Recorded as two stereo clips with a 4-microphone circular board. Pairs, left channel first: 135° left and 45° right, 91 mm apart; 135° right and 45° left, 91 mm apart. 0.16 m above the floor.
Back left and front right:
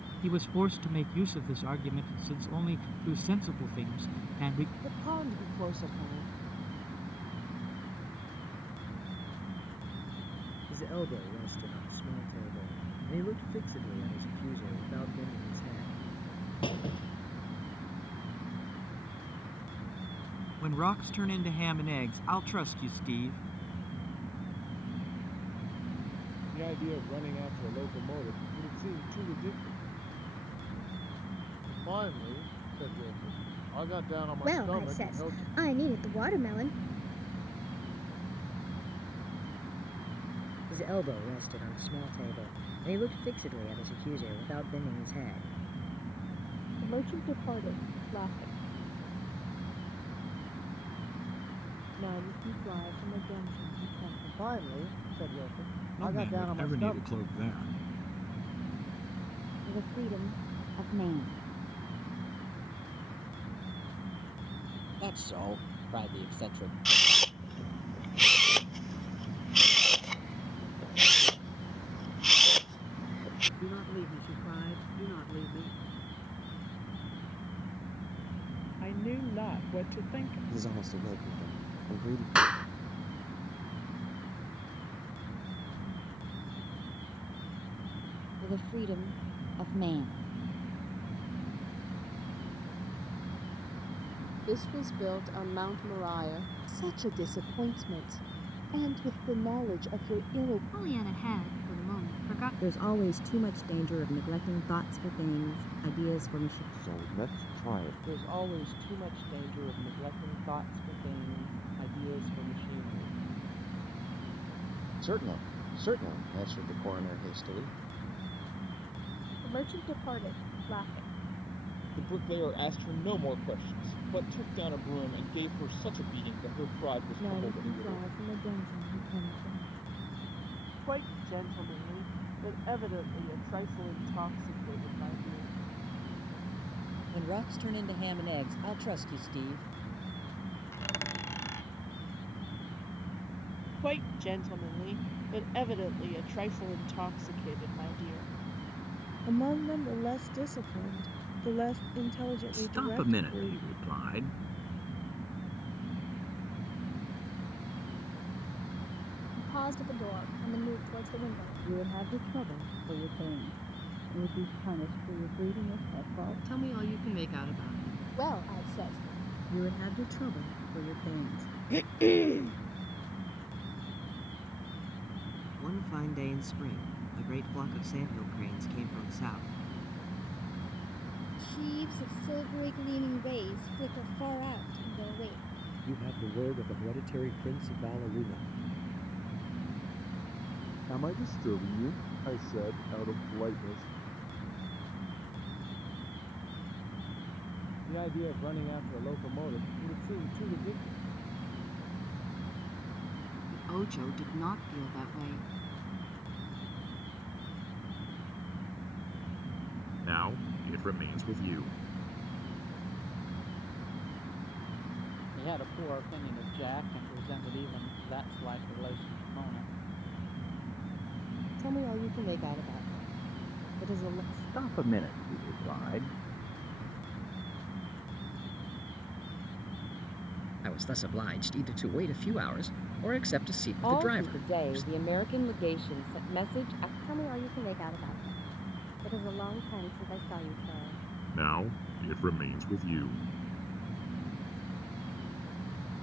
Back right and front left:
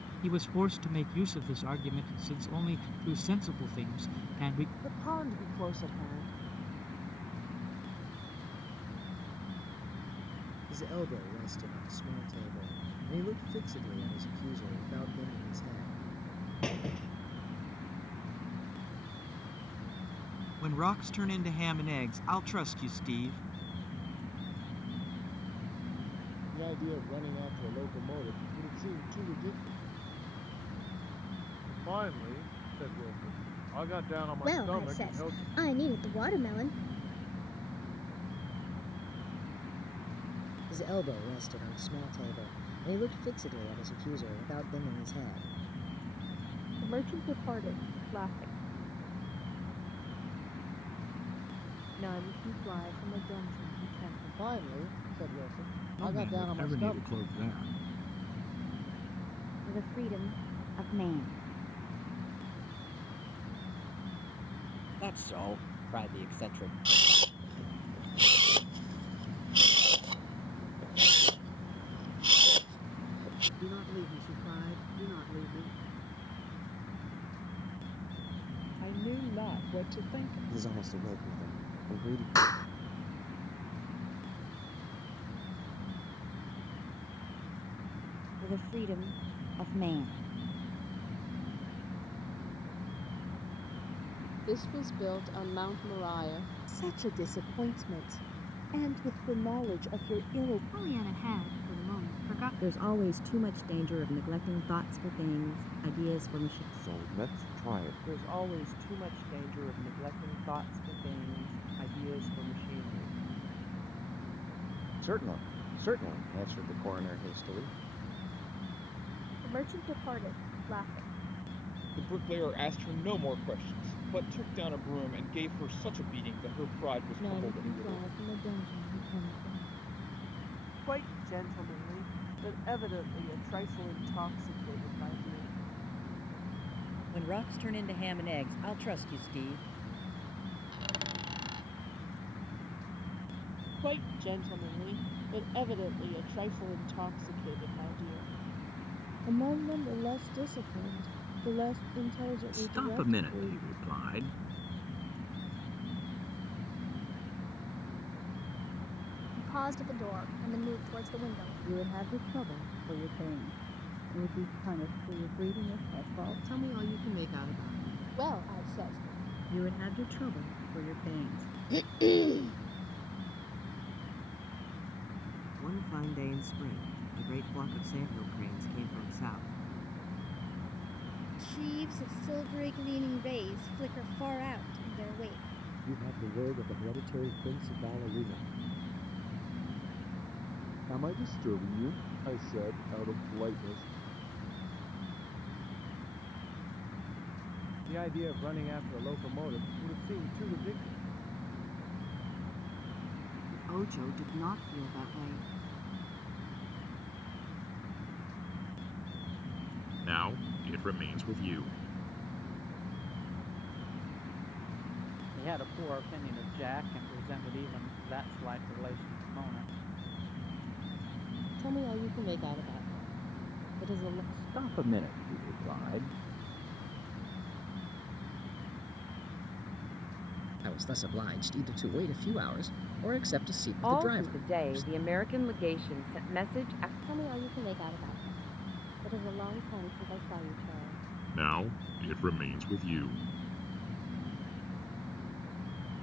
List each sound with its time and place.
0.2 s a man speaking: 15° right
4.8 s a woman speaking: 60° right
10.7 s a man speaking: 75° left
16.6 s a squeak: 145° left
20.6 s a man speaking: 160° left
26.5 s a man speaking: 20° left
31.7 s a man speaking: 25° right
34.4 s a woman speaking: 95° right
40.7 s a man speaking: 115° right
46.8 s a woman speaking: 120° left
52.0 s a woman speaking: 50° right
54.2 s a man speaking: 15° left
56.0 s a man speaking: 45° left
59.7 s a woman speaking: 40° right
65.0 s a man speaking: 65° right
66.8 s a camera shutter: 50° left
73.6 s a man speaking: 75° left
78.8 s a woman speaking: 160° right
80.5 s a man speaking: straight ahead
82.3 s a clap: 120° right
88.4 s a woman speaking: 15° right
94.5 s a woman speaking: 95° right
96.7 s a woman speaking: 80° right
100.7 s a woman speaking: 75° left
102.6 s a woman speaking: 95° left
106.7 s a man speaking: 95° left
108.1 s a woman speaking: 15° right
115.0 s a man speaking: 20° right
119.4 s a woman speaking: 95° left
122.0 s a man speaking: 150° left
127.2 s a woman speaking: 105° right
130.9 s a woman speaking: 80° right
137.1 s a man speaking: 65° right
140.7 s a dropped coin: 75° left
143.8 s a woman speaking: 40° left
149.3 s a woman speaking: 50° left
152.5 s a man speaking: straight ahead
159.4 s a woman speaking: 130° left
161.6 s a woman speaking: 15° right
166.4 s a woman speaking: 55° left
168.2 s a woman speaking: 85° left
169.5 s a woman speaking: 165° left
171.7 s throat clearing: 160° right
175.6 s a man speaking: 140° right
181.4 s a woman speaking: 125° left
185.9 s a man speaking: 35° left
190.9 s a man speaking: 80° left
197.9 s a man speaking: 115° left
203.5 s a woman speaking: 60° left
210.0 s a man speaking: 30° right
215.4 s a man speaking: 110° left
221.6 s a woman speaking: 10° left
224.3 s a man speaking: 75° left
230.6 s a man speaking: 55° left
233.8 s a woman speaking: 120° left
237.0 s a woman speaking: 75° left
241.3 s a man speaking: 150° left